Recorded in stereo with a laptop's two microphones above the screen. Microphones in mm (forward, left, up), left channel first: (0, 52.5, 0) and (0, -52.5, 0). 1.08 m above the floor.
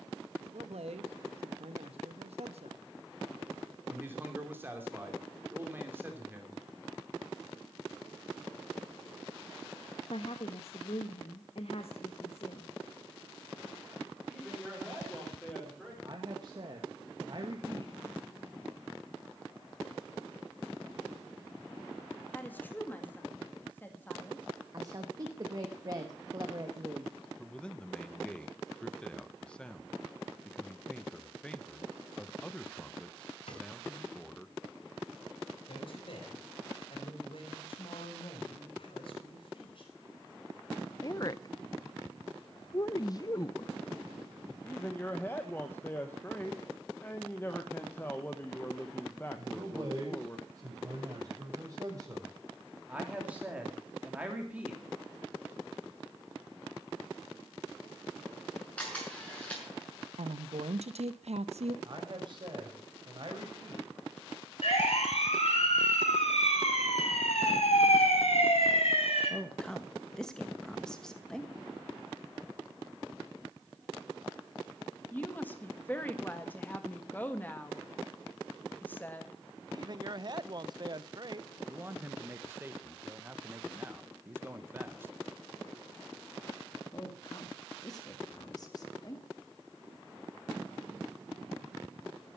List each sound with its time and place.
0.4 s a man speaking: 75° right (ahead or behind), 1.2 m
3.9 s a man speaking: 20° right (ahead or behind), 2.5 m
10.1 s a woman speaking: 65° left (ahead or behind), 1.5 m
14.3 s a man speaking: centre (ahead or behind), 4 m
16.0 s a man speaking: 45° right (ahead or behind), 1.6 m
22.3 s a woman speaking: 20° left (ahead or behind), 2 m
24.7 s a woman speaking: 35° right (ahead or behind), 1.2 m
27.4 s a man speaking: 10° left (ahead or behind), 0.8 m
33.5 s a drawer: 80° left, 4.5 m
35.7 s a man speaking: 55° left (ahead or behind), 4.5 m
41.0 s a woman speaking: 35° left (ahead or behind), 0.6 m
44.6 s a man speaking: 20° left (ahead or behind), 1.1 m
49.4 s a man speaking: 35° right (ahead or behind), 6.5 m
52.9 s a man speaking: 15° right (ahead or behind), 3 m
58.8 s a camera shutter: 10° left (ahead or behind), 6.5 m
60.2 s a woman speaking: 80° right, 0.9 m
61.9 s a man speaking: 45° right (ahead or behind), 6 m
64.6 s a siren: 70° left (ahead or behind), 4.5 m
69.3 s a woman speaking: 5° left (ahead or behind), 1.4 m
75.1 s a woman speaking: 15° left (ahead or behind), 1.4 m
79.7 s a man speaking: 40° right (ahead or behind), 0.7 m
81.7 s a man speaking: 20° right (ahead or behind), 1.3 m
86.9 s a woman speaking: 40° left (ahead or behind), 1.6 m